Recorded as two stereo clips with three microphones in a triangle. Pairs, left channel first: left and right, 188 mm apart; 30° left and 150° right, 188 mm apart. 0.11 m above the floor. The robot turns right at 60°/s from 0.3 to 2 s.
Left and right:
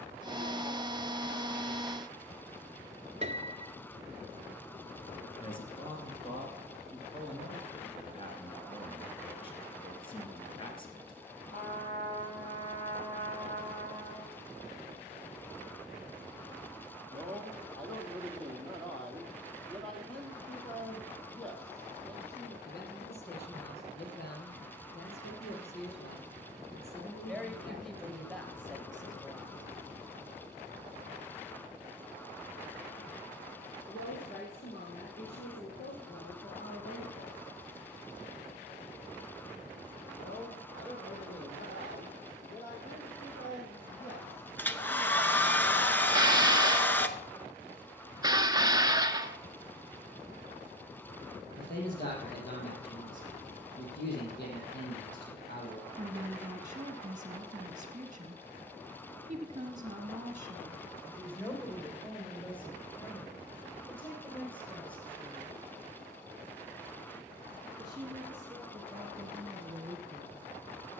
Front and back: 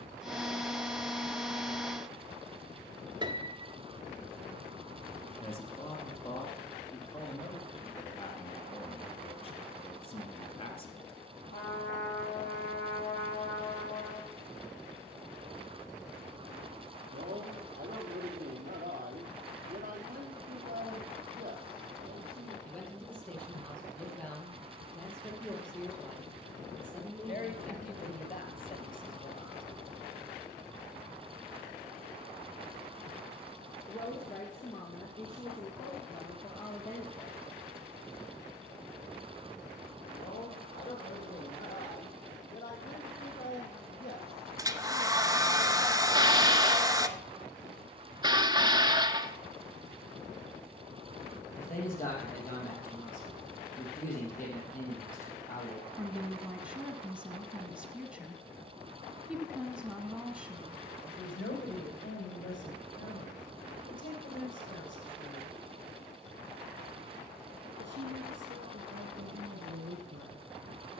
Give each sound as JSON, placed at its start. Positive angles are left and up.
{"t": 3.2, "sound": "a piano", "azimuth_deg": -105, "distance_m": 0.7}
{"t": 5.4, "sound": "a man speaking", "azimuth_deg": 55, "distance_m": 1.8}
{"t": 11.5, "sound": "a trumpet", "azimuth_deg": 45, "distance_m": 4.0}
{"t": 17.1, "sound": "a man speaking", "azimuth_deg": 175, "distance_m": 3.5}
{"t": 22.6, "sound": "a man speaking", "azimuth_deg": 110, "distance_m": 3.5}
{"t": 27.3, "sound": "a woman speaking", "azimuth_deg": 0, "distance_m": 1.9}
{"t": 33.9, "sound": "a woman speaking", "azimuth_deg": 75, "distance_m": 3.0}
{"t": 40.1, "sound": "a man speaking", "azimuth_deg": 55, "distance_m": 4.0}
{"t": 44.6, "sound": "a hair dryer", "azimuth_deg": 160, "distance_m": 0.7}
{"t": 46.1, "sound": "dishes clattering", "azimuth_deg": -125, "distance_m": 0.8}
{"t": 51.6, "sound": "a man speaking", "azimuth_deg": 70, "distance_m": 4.5}
{"t": 56.0, "sound": "a woman speaking", "azimuth_deg": -65, "distance_m": 1.5}
{"t": 61.1, "sound": "a woman speaking", "azimuth_deg": 25, "distance_m": 6.0}
{"t": 67.8, "sound": "a woman speaking", "azimuth_deg": -155, "distance_m": 4.0}